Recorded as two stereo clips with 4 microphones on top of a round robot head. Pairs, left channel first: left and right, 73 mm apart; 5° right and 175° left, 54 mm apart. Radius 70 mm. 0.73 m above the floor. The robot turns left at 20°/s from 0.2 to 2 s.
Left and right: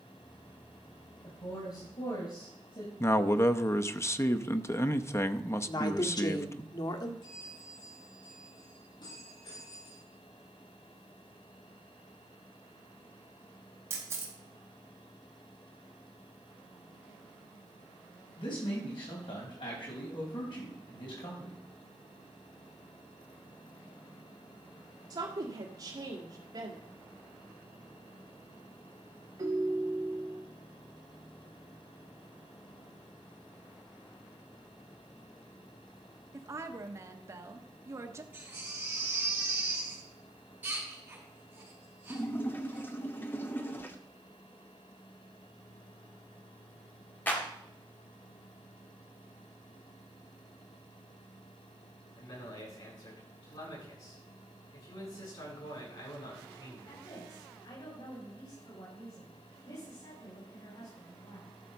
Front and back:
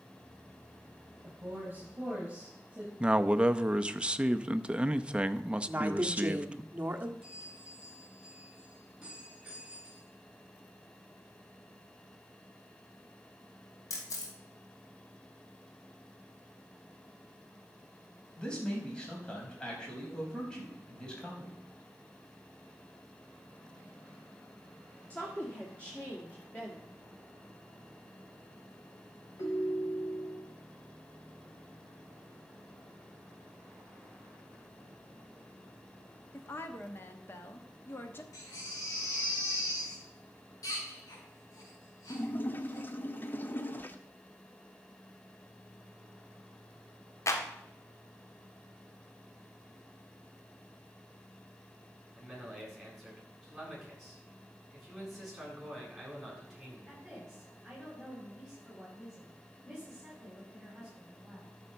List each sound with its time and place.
1.2 s a woman speaking: 130° left, 5 m; by 2.9 s 115° left, 5 m
3.0 s a man speaking: 115° left, 0.7 m
5.7 s a woman speaking: 115° left, 1.4 m
7.2 s a bell: 100° left, 8 m
13.9 s a camera shutter: 30° right, 2.5 m
18.4 s a man speaking: 70° left, 4.5 m
25.1 s a woman speaking: 70° right, 2 m
29.4 s a ringtone: 40° right, 3 m
36.3 s a woman speaking: 45° right, 1.2 m
38.3 s a baby crying: 20° right, 6 m
42.1 s a splash: 35° left, 1.1 m
47.3 s a clap: 20° left, 1.7 m
52.1 s a man speaking: 85° left, 8 m
56.9 s a woman speaking: 90° left, 6 m